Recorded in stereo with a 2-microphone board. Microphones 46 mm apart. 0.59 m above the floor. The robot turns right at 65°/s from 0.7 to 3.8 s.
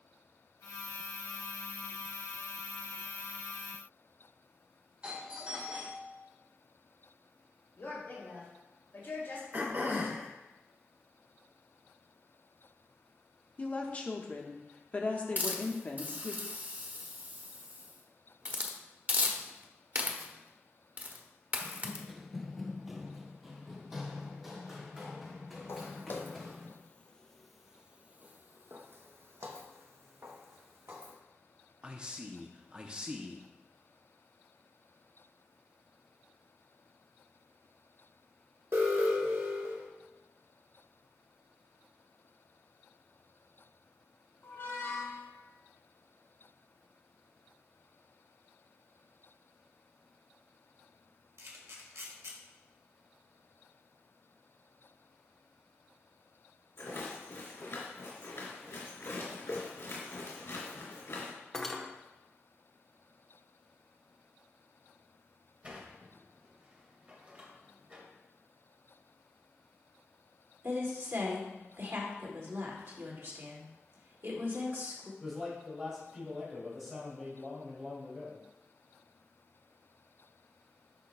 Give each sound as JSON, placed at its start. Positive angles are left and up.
{"t": 5.0, "sound": "a doorbell", "side_deg": -25, "distance_m": 2.5}
{"t": 7.8, "sound": "a woman speaking", "side_deg": 50, "distance_m": 4.0}
{"t": 9.5, "sound": "throat clearing", "side_deg": -55, "distance_m": 3.0}
{"t": 13.6, "sound": "a woman speaking", "side_deg": 30, "distance_m": 0.9}
{"t": 15.4, "sound": "a hiss", "side_deg": -35, "distance_m": 0.9}
{"t": 21.6, "sound": "running footsteps", "side_deg": 15, "distance_m": 0.5}
{"t": 25.7, "sound": "footsteps", "side_deg": 60, "distance_m": 1.1}
{"t": 31.8, "sound": "a man speaking", "side_deg": -20, "distance_m": 0.6}
{"t": 38.7, "sound": "an alarm", "side_deg": -75, "distance_m": 1.4}
{"t": 44.4, "sound": "a squeak", "side_deg": 60, "distance_m": 1.1}
{"t": 51.4, "sound": "a camera shutter", "side_deg": -80, "distance_m": 1.5}
{"t": 56.8, "sound": "a rattle", "side_deg": 70, "distance_m": 2.5}
{"t": 61.5, "sound": "cutlery clinking", "side_deg": 10, "distance_m": 0.9}
{"t": 65.6, "sound": "a sliding door", "side_deg": -30, "distance_m": 1.7}
{"t": 70.6, "sound": "a woman speaking", "side_deg": -55, "distance_m": 1.8}
{"t": 75.2, "sound": "a man speaking", "side_deg": -5, "distance_m": 3.5}